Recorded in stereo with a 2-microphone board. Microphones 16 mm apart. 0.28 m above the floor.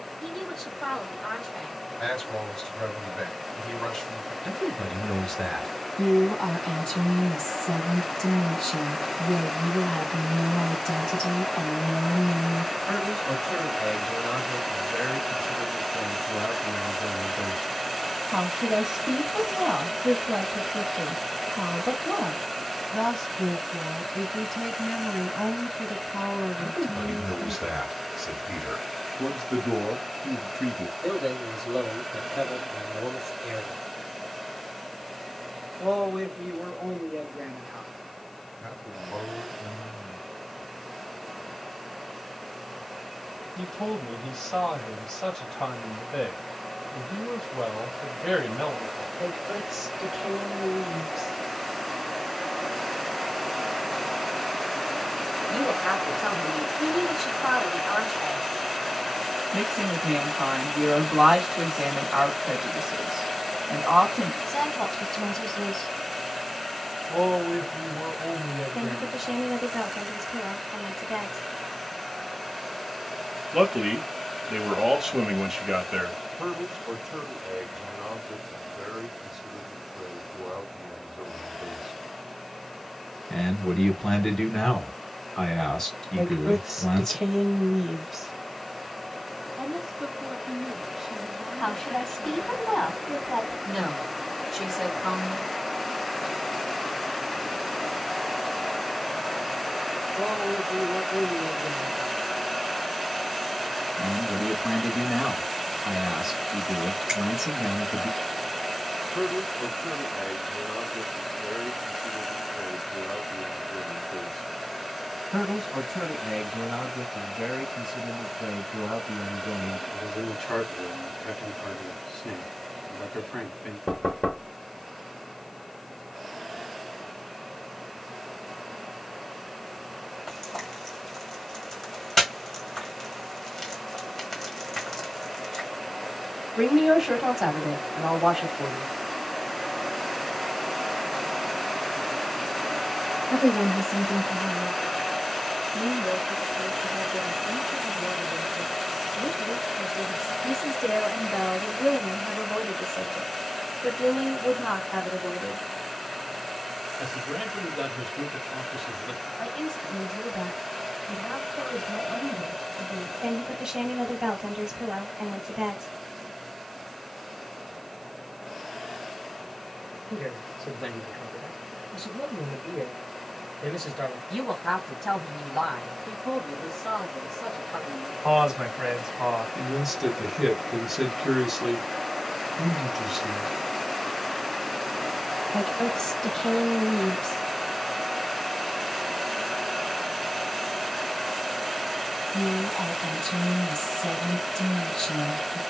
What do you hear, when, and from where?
0.2 s a woman speaking: 30° left (ahead or behind), 1.5 m
2.0 s a man speaking: 50° left (ahead or behind), 2.5 m
4.4 s a man speaking: 35° left (ahead or behind), 1.1 m
6.0 s a woman speaking: 45° left (ahead or behind), 2.5 m
12.9 s a man speaking: 35° left (ahead or behind), 1.8 m
18.3 s a woman speaking: 10° right (ahead or behind), 1.2 m
22.9 s a woman speaking: 30° left (ahead or behind), 1.8 m
26.6 s a man speaking: 5° right (ahead or behind), 1.3 m
29.2 s a man speaking: 25° left (ahead or behind), 0.9 m
31.0 s a man speaking: 20° left (ahead or behind), 1.3 m
35.8 s a man speaking: centre (ahead or behind), 1.2 m
38.6 s a man speaking: 40° left (ahead or behind), 2.5 m
43.6 s a man speaking: 35° left (ahead or behind), 1.7 m
49.2 s a woman speaking: 15° right (ahead or behind), 1.6 m
55.5 s a woman speaking: 5° left (ahead or behind), 1.1 m
56.8 s a woman speaking: 15° left (ahead or behind), 1.2 m
59.5 s a woman speaking: 25° right (ahead or behind), 1.3 m
64.5 s a woman speaking: 30° left (ahead or behind), 2.0 m
67.1 s a man speaking: 15° right (ahead or behind), 1.4 m
68.7 s a woman speaking: 10° right (ahead or behind), 1.3 m
73.5 s a man speaking: 25° right (ahead or behind), 1.0 m
76.4 s a man speaking: 30° right (ahead or behind), 1.5 m
83.3 s a man speaking: 30° left (ahead or behind), 1.7 m
86.2 s a woman speaking: 20° right (ahead or behind), 0.9 m
89.6 s a woman speaking: 20° right (ahead or behind), 1.6 m
91.6 s a woman speaking: 35° left (ahead or behind), 2.5 m
93.7 s a woman speaking: 10° left (ahead or behind), 1.5 m
100.2 s a man speaking: 45° left (ahead or behind), 1.9 m
104.0 s a man speaking: 20° right (ahead or behind), 0.9 m
107.1 s a finger snap: 50° right (ahead or behind), 1.4 m
109.1 s a man speaking: 50° left (ahead or behind), 2 m
115.3 s a man speaking: 5° right (ahead or behind), 1.3 m
119.9 s a man speaking: 45° left (ahead or behind), 2 m
123.9 s knocking: 20° left (ahead or behind), 1.0 m
130.3 s frying: 25° left (ahead or behind), 1.4 m
136.6 s a woman speaking: 15° right (ahead or behind), 1.2 m
143.3 s a woman speaking: 15° left (ahead or behind), 0.9 m
145.7 s a woman speaking: 15° right (ahead or behind), 1.4 m
150.4 s a woman speaking: 20° left (ahead or behind), 1.2 m
157.0 s a man speaking: 10° left (ahead or behind), 1.0 m
159.4 s a woman speaking: 40° left (ahead or behind), 2.5 m
163.2 s a woman speaking: 40° right (ahead or behind), 1.3 m
170.1 s a man speaking: 30° left (ahead or behind), 2.5 m
174.3 s a woman speaking: 30° left (ahead or behind), 1.9 m
176.1 s a man speaking: 20° left (ahead or behind), 0.9 m
178.2 s a man speaking: 25° right (ahead or behind), 1.6 m
179.6 s a man speaking: 15° right (ahead or behind), 0.9 m
185.5 s a woman speaking: 50° left (ahead or behind), 2.5 m
192.3 s a woman speaking: 50° left (ahead or behind), 2.5 m